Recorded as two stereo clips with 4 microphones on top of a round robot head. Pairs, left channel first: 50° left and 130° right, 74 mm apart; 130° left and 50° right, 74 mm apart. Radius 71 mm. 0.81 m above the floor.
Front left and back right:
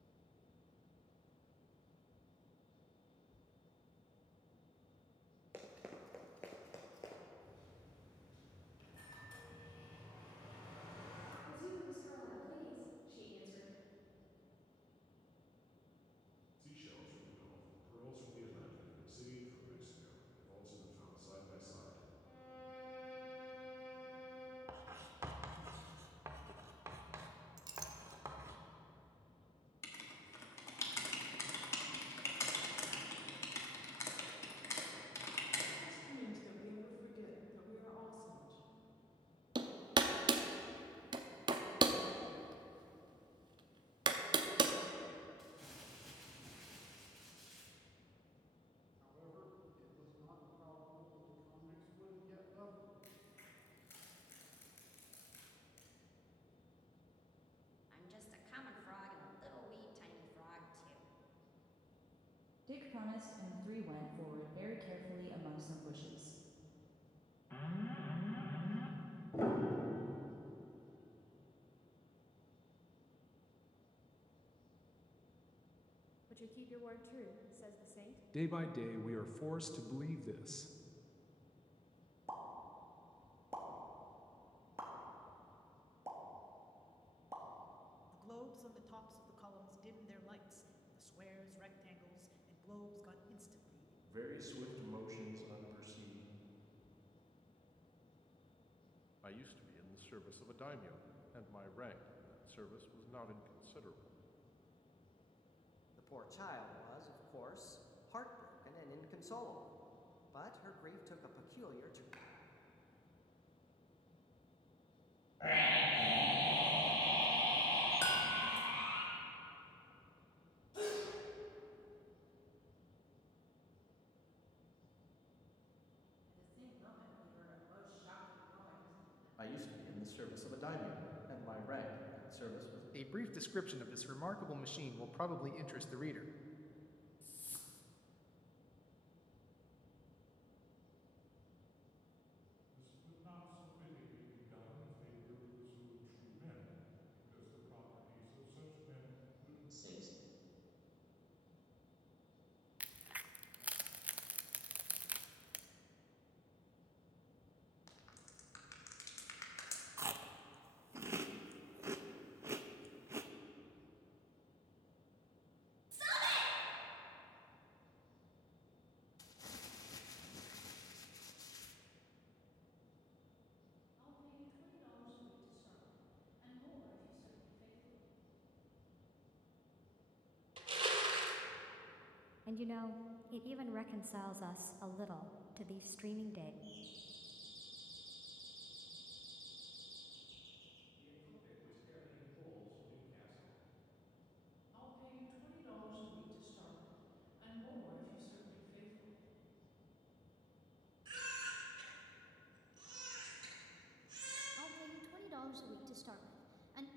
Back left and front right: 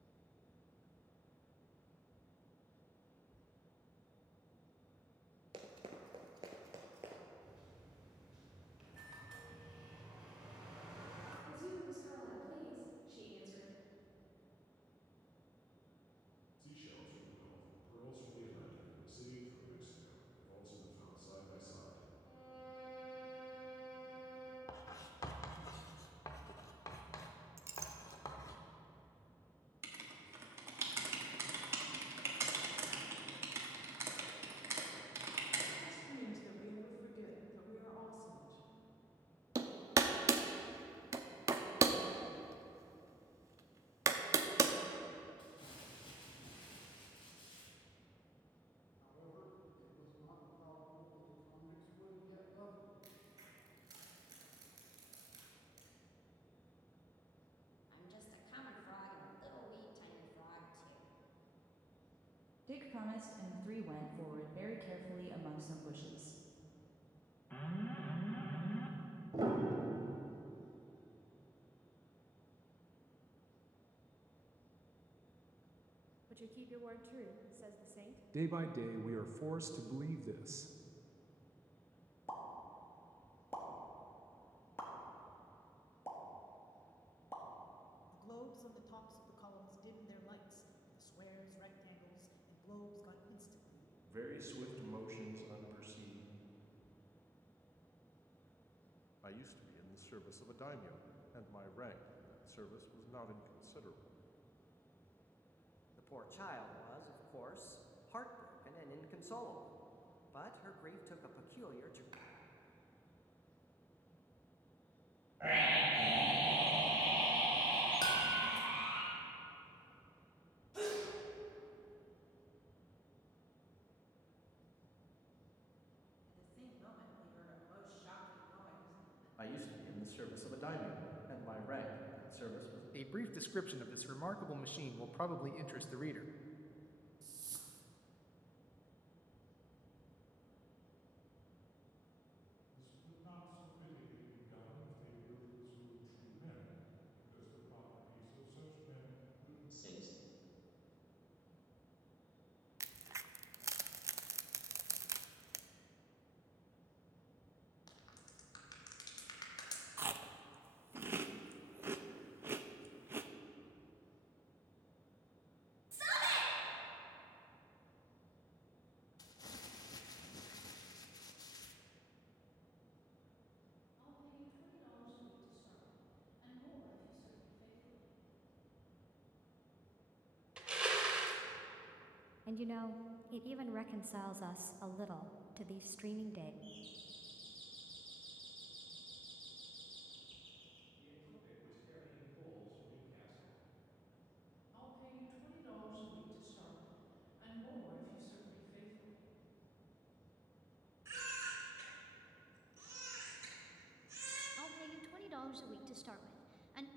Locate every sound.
5.5 s running footsteps: 65° right, 1.0 m; by 7.2 s 15° left, 1.2 m
7.4 s a microwave: 30° left, 3 m
11.4 s a woman speaking: 30° left, 2.5 m
16.6 s a man speaking: 125° left, 3 m
22.2 s a violin: 120° left, 3 m
24.7 s writing: 175° left, 0.7 m
27.6 s a clink: 105° right, 0.9 m
29.8 s writing: straight ahead, 1.5 m
35.8 s a woman speaking: 80° left, 2.5 m
39.5 s hammering: 105° right, 0.7 m
45.4 s crumpling: 140° left, 2.5 m
49.0 s a man speaking: 150° left, 3.5 m
53.0 s a crack: 5° right, 3 m
57.9 s a woman speaking: 135° left, 1.8 m
62.7 s a woman speaking: 110° right, 0.9 m
67.5 s an alarm: 80° left, 1.4 m
69.3 s a piano: 5° right, 1.2 m
76.3 s a woman speaking: straight ahead, 0.9 m
78.3 s a man speaking: 30° right, 0.5 m
82.3 s a pop: straight behind, 1.9 m
88.1 s a man speaking: 145° left, 1.1 m
94.0 s a man speaking: 100° right, 1.7 m
99.2 s a man speaking: 110° left, 0.8 m
106.0 s a man speaking: 75° left, 1.0 m
112.1 s a clap: 35° right, 2.5 m
115.4 s a scream: 15° left, 4.5 m
118.0 s a chime: 105° left, 1.5 m
120.7 s a sneeze: 45° left, 3.5 m
126.3 s a woman speaking: 145° right, 2 m
129.4 s a man speaking: 80° left, 1.6 m
132.9 s a man speaking: 100° left, 0.7 m
137.2 s a whoosh: 15° right, 0.9 m
142.7 s a man speaking: 170° left, 4.5 m
149.7 s a man speaking: 160° right, 3 m
152.8 s a crack: 65° right, 0.6 m
157.9 s a crack: 100° left, 1.3 m
160.0 s chewing: 95° right, 0.6 m
165.9 s a shout: 100° right, 3 m
169.2 s crumpling: 90° left, 0.7 m
174.0 s a woman speaking: 95° left, 2.5 m
180.6 s crushing: 130° right, 0.6 m
182.5 s a woman speaking: 90° right, 0.7 m
186.6 s a doorbell: 160° right, 3 m
191.0 s a man speaking: 15° left, 3 m
194.7 s a woman speaking: 75° left, 5 m
201.1 s a baby crying: 110° right, 3.5 m
204.6 s a woman speaking: 130° right, 0.9 m